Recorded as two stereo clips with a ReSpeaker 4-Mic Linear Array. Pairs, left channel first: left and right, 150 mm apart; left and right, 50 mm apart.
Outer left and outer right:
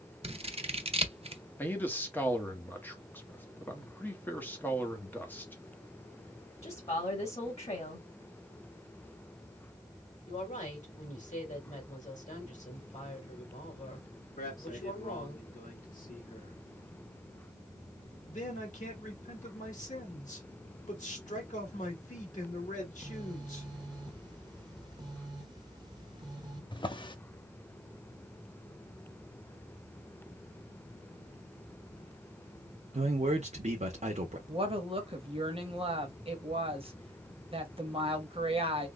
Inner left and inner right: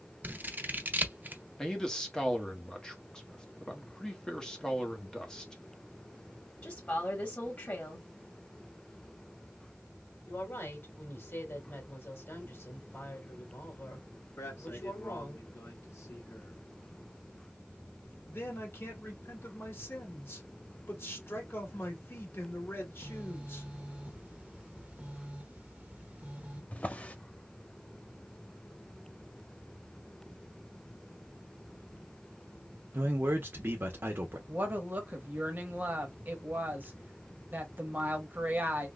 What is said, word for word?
I ain't a scholar in much, Rocksmith, but I'm a pretty fair scholar in dust. Just follow this old trail. You are right when you say that Mademoiselle Stangerson fired the revolver. Perhaps Which I did wrong, wrong, but I to see her. Then I can't repent of my sins, but strike off my feet in the red shoes. Knowing words to be but idle breath. What a look of yearning love it was that the mild grey eye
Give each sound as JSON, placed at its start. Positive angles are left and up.
{"t": 0.2, "sound": "scissors", "side_deg": -40, "distance_m": 0.6}
{"t": 1.6, "sound": "a man speaking", "side_deg": 15, "distance_m": 1.0}
{"t": 6.6, "sound": "a woman speaking", "side_deg": 45, "distance_m": 1.5}
{"t": 10.3, "sound": "a woman speaking", "side_deg": 55, "distance_m": 1.9}
{"t": 14.4, "sound": "a man speaking", "side_deg": 70, "distance_m": 1.6}
{"t": 18.3, "sound": "a man speaking", "side_deg": 55, "distance_m": 2.0}
{"t": 23.0, "sound": "a phone buzzing", "side_deg": -30, "distance_m": 1.2}
{"t": 26.7, "sound": "a drawer", "side_deg": 30, "distance_m": 0.5}
{"t": 32.9, "sound": "a man speaking", "side_deg": -50, "distance_m": 0.7}
{"t": 34.5, "sound": "a woman speaking", "side_deg": -40, "distance_m": 1.1}